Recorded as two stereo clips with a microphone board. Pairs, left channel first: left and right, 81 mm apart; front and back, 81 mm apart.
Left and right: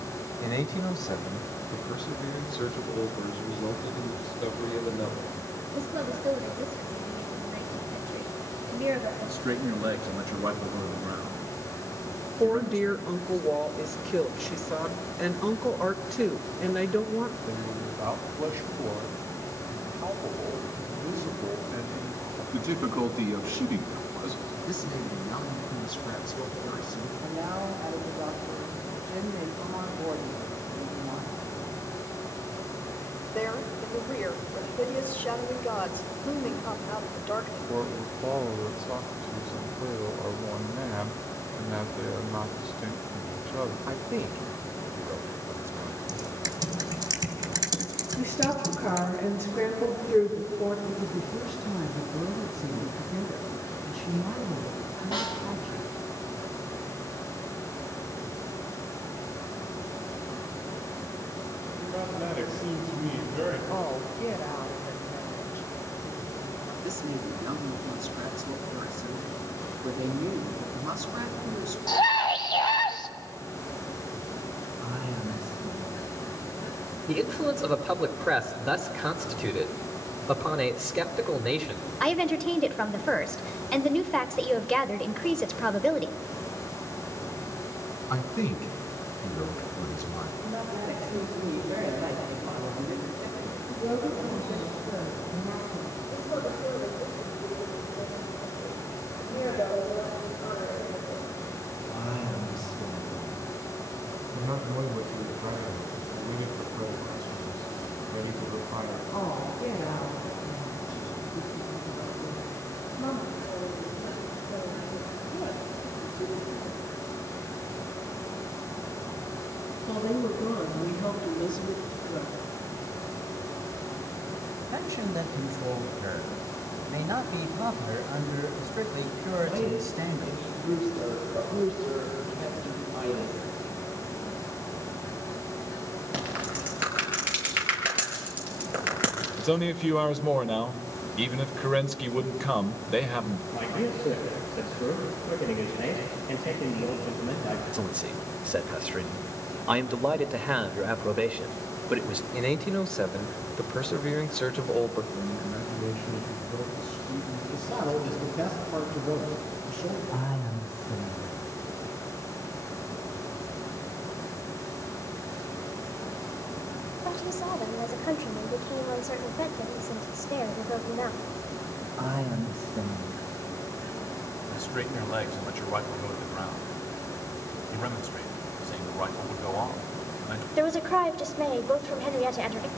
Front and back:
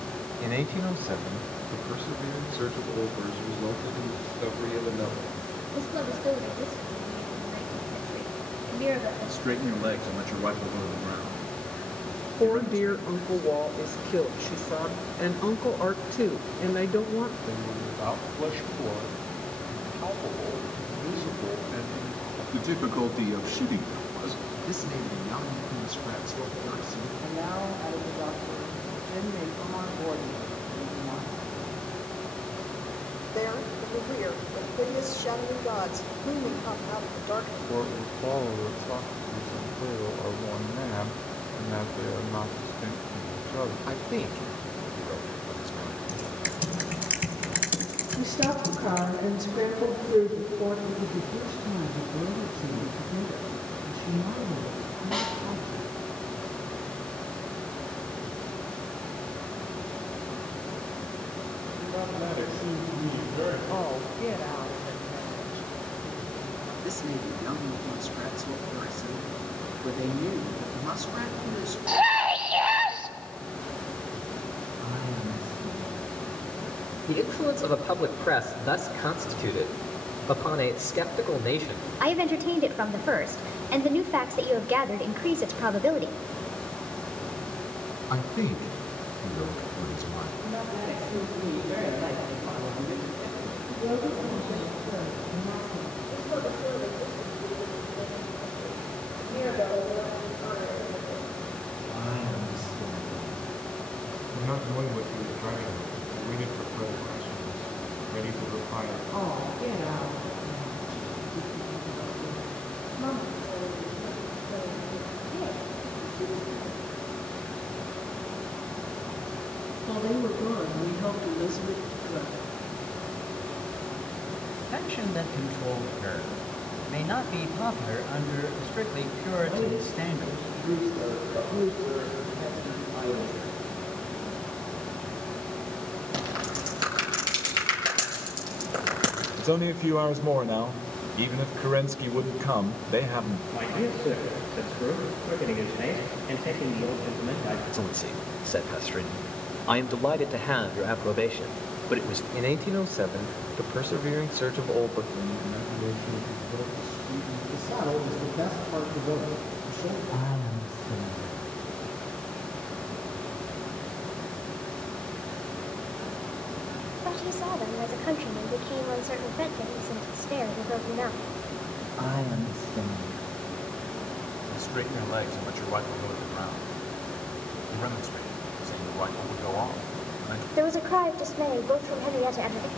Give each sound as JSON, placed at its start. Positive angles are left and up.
{"t": 0.4, "sound": "a man speaking", "azimuth_deg": 120, "distance_m": 1.2}
{"t": 5.7, "sound": "a woman speaking", "azimuth_deg": -145, "distance_m": 5.5}
{"t": 9.2, "sound": "a man speaking", "azimuth_deg": -140, "distance_m": 4.0}
{"t": 12.4, "sound": "a woman speaking", "azimuth_deg": 0, "distance_m": 0.9}
{"t": 17.4, "sound": "a man speaking", "azimuth_deg": -120, "distance_m": 1.8}
{"t": 22.5, "sound": "a man speaking", "azimuth_deg": -145, "distance_m": 2.5}
{"t": 24.7, "sound": "a woman speaking", "azimuth_deg": 100, "distance_m": 3.5}
{"t": 27.2, "sound": "a man speaking", "azimuth_deg": -135, "distance_m": 2.0}
{"t": 33.3, "sound": "a woman speaking", "azimuth_deg": 30, "distance_m": 1.5}
{"t": 37.7, "sound": "a man speaking", "azimuth_deg": -25, "distance_m": 1.0}
{"t": 43.9, "sound": "a man speaking", "azimuth_deg": -90, "distance_m": 1.2}
{"t": 46.1, "sound": "typing on a keyboard", "azimuth_deg": -115, "distance_m": 2.0}
{"t": 48.2, "sound": "a woman speaking", "azimuth_deg": 155, "distance_m": 7.0}
{"t": 50.9, "sound": "a woman speaking", "azimuth_deg": 180, "distance_m": 3.0}
{"t": 55.1, "sound": "a snare drum", "azimuth_deg": 80, "distance_m": 2.0}
{"t": 61.8, "sound": "a man speaking", "azimuth_deg": 180, "distance_m": 9.0}
{"t": 63.7, "sound": "a woman speaking", "azimuth_deg": 55, "distance_m": 1.1}
{"t": 66.8, "sound": "a woman speaking", "azimuth_deg": -140, "distance_m": 4.0}
{"t": 71.9, "sound": "a scream", "azimuth_deg": 105, "distance_m": 2.5}
{"t": 74.8, "sound": "a man speaking", "azimuth_deg": -170, "distance_m": 4.0}
{"t": 77.1, "sound": "a man speaking", "azimuth_deg": -5, "distance_m": 1.3}
{"t": 82.0, "sound": "a woman speaking", "azimuth_deg": 160, "distance_m": 1.0}
{"t": 88.1, "sound": "a man speaking", "azimuth_deg": 50, "distance_m": 3.5}
{"t": 90.4, "sound": "a man speaking", "azimuth_deg": -140, "distance_m": 8.0}
{"t": 93.7, "sound": "a woman speaking", "azimuth_deg": 150, "distance_m": 7.0}
{"t": 96.1, "sound": "a woman speaking", "azimuth_deg": 65, "distance_m": 8.5}
{"t": 101.9, "sound": "a man speaking", "azimuth_deg": 95, "distance_m": 9.0}
{"t": 104.3, "sound": "a man speaking", "azimuth_deg": -115, "distance_m": 3.5}
{"t": 109.1, "sound": "a woman speaking", "azimuth_deg": 110, "distance_m": 4.5}
{"t": 113.0, "sound": "a woman speaking", "azimuth_deg": 75, "distance_m": 8.5}
{"t": 119.9, "sound": "a woman speaking", "azimuth_deg": 75, "distance_m": 5.5}
{"t": 124.6, "sound": "a man speaking", "azimuth_deg": -70, "distance_m": 1.4}
{"t": 129.4, "sound": "a woman speaking", "azimuth_deg": -165, "distance_m": 7.5}
{"t": 136.1, "sound": "a crack", "azimuth_deg": -160, "distance_m": 7.0}
{"t": 139.4, "sound": "a man speaking", "azimuth_deg": -175, "distance_m": 1.1}
{"t": 143.5, "sound": "a man speaking", "azimuth_deg": 85, "distance_m": 5.5}
{"t": 147.7, "sound": "a man speaking", "azimuth_deg": -45, "distance_m": 0.9}
{"t": 152.3, "sound": "a man speaking", "azimuth_deg": 160, "distance_m": 0.9}
{"t": 155.1, "sound": "a man speaking", "azimuth_deg": 165, "distance_m": 3.0}
{"t": 157.5, "sound": "a man speaking", "azimuth_deg": 170, "distance_m": 8.0}
{"t": 160.1, "sound": "a man speaking", "azimuth_deg": 35, "distance_m": 2.5}
{"t": 167.1, "sound": "a woman speaking", "azimuth_deg": 110, "distance_m": 1.2}
{"t": 172.0, "sound": "a man speaking", "azimuth_deg": -140, "distance_m": 1.3}
{"t": 174.5, "sound": "a man speaking", "azimuth_deg": 40, "distance_m": 1.7}
{"t": 180.6, "sound": "a woman speaking", "azimuth_deg": -175, "distance_m": 1.4}